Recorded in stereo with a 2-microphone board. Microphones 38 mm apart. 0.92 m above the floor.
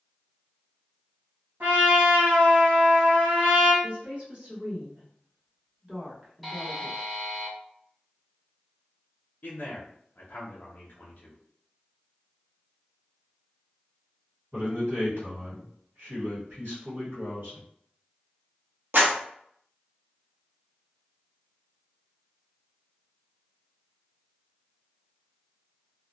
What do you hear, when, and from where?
1.6 s a trumpet: 65° right (ahead or behind), 1.5 m
3.8 s a woman speaking: 35° right (ahead or behind), 1.0 m
6.4 s a buzzer: centre (ahead or behind), 0.6 m
9.4 s a man speaking: 60° left (ahead or behind), 0.6 m
14.5 s a man speaking: 70° right (ahead or behind), 1.3 m
18.9 s a clap: 75° right (ahead or behind), 0.8 m